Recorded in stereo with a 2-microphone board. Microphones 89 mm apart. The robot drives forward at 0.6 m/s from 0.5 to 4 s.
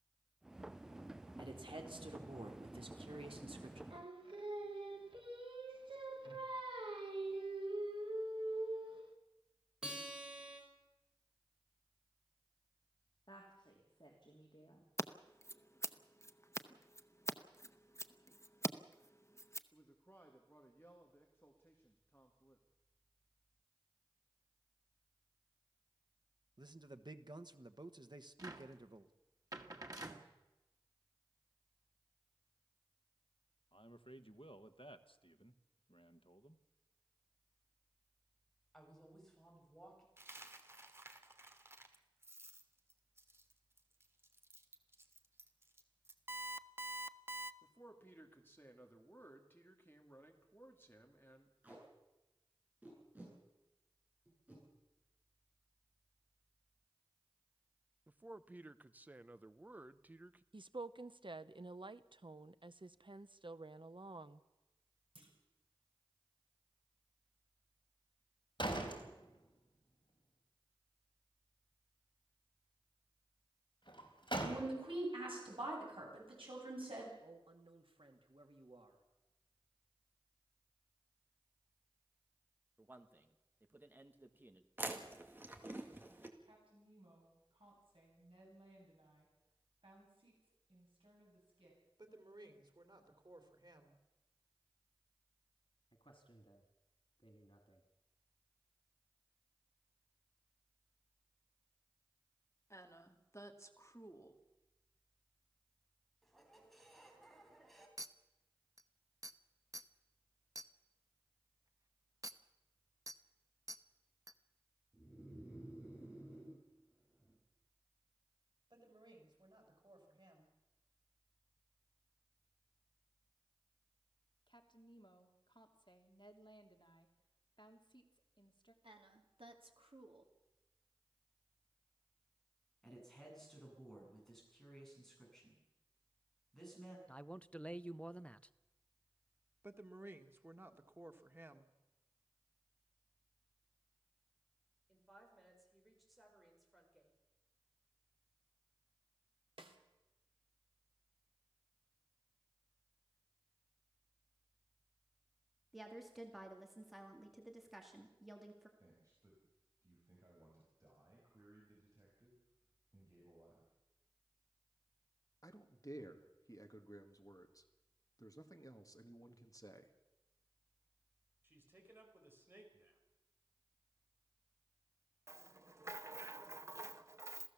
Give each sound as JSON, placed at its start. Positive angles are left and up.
{"t": 1.4, "sound": "a man speaking", "side_deg": -65, "distance_m": 3.5}
{"t": 3.9, "sound": "singing", "side_deg": -65, "distance_m": 2.5}
{"t": 9.8, "sound": "a guitar", "side_deg": -10, "distance_m": 5.0}
{"t": 13.3, "sound": "a woman speaking", "side_deg": 55, "distance_m": 3.0}
{"t": 15.0, "sound": "scissors", "side_deg": 30, "distance_m": 0.8}
{"t": 19.7, "sound": "a man speaking", "side_deg": 25, "distance_m": 2.5}
{"t": 26.6, "sound": "a man speaking", "side_deg": -50, "distance_m": 1.3}
{"t": 28.4, "sound": "a cupboard door", "side_deg": -40, "distance_m": 1.8}
{"t": 33.7, "sound": "a man speaking", "side_deg": 75, "distance_m": 1.2}
{"t": 38.7, "sound": "a woman speaking", "side_deg": 5, "distance_m": 6.5}
{"t": 40.2, "sound": "a dropped coin", "side_deg": -30, "distance_m": 1.6}
{"t": 46.3, "sound": "an alarm clock", "side_deg": -25, "distance_m": 0.7}
{"t": 47.6, "sound": "a man speaking", "side_deg": 25, "distance_m": 2.0}
{"t": 51.6, "sound": "tape being pulled", "side_deg": -15, "distance_m": 9.5}
{"t": 58.1, "sound": "a man speaking", "side_deg": -15, "distance_m": 0.8}
{"t": 60.5, "sound": "a woman speaking", "side_deg": -65, "distance_m": 0.8}
{"t": 65.2, "sound": "a clunk", "side_deg": -85, "distance_m": 4.5}
{"t": 68.6, "sound": "a door slam", "side_deg": 55, "distance_m": 4.0}
{"t": 74.4, "sound": "a woman speaking", "side_deg": -75, "distance_m": 9.0}
{"t": 77.2, "sound": "a man speaking", "side_deg": -75, "distance_m": 2.5}
{"t": 82.8, "sound": "a man speaking", "side_deg": -20, "distance_m": 1.7}
{"t": 84.8, "sound": "chewing", "side_deg": -20, "distance_m": 2.0}
{"t": 86.4, "sound": "a woman speaking", "side_deg": -75, "distance_m": 9.0}
{"t": 92.0, "sound": "a woman speaking", "side_deg": -55, "distance_m": 3.0}
{"t": 95.9, "sound": "a man speaking", "side_deg": 70, "distance_m": 1.9}
{"t": 102.7, "sound": "a woman speaking", "side_deg": 30, "distance_m": 2.0}
{"t": 106.2, "sound": "a squeak", "side_deg": 0, "distance_m": 3.5}
{"t": 108.0, "sound": "a clink", "side_deg": -40, "distance_m": 0.8}
{"t": 114.9, "sound": "snoring", "side_deg": -15, "distance_m": 8.5}
{"t": 118.7, "sound": "a woman speaking", "side_deg": -65, "distance_m": 6.0}
{"t": 124.5, "sound": "a woman speaking", "side_deg": 60, "distance_m": 2.5}
{"t": 128.8, "sound": "a woman speaking", "side_deg": -80, "distance_m": 3.0}
{"t": 132.8, "sound": "a man speaking", "side_deg": 5, "distance_m": 9.5}
{"t": 137.1, "sound": "a man speaking", "side_deg": 15, "distance_m": 0.7}
{"t": 139.6, "sound": "a woman speaking", "side_deg": -25, "distance_m": 1.5}
{"t": 144.9, "sound": "a woman speaking", "side_deg": 0, "distance_m": 5.5}
{"t": 149.6, "sound": "a snare drum", "side_deg": -80, "distance_m": 2.0}
{"t": 155.7, "sound": "a woman speaking", "side_deg": 0, "distance_m": 2.5}
{"t": 158.8, "sound": "a man speaking", "side_deg": -35, "distance_m": 6.0}
{"t": 165.4, "sound": "a man speaking", "side_deg": 40, "distance_m": 1.8}
{"t": 171.4, "sound": "a man speaking", "side_deg": -25, "distance_m": 5.0}
{"t": 175.3, "sound": "a rattle", "side_deg": -30, "distance_m": 0.8}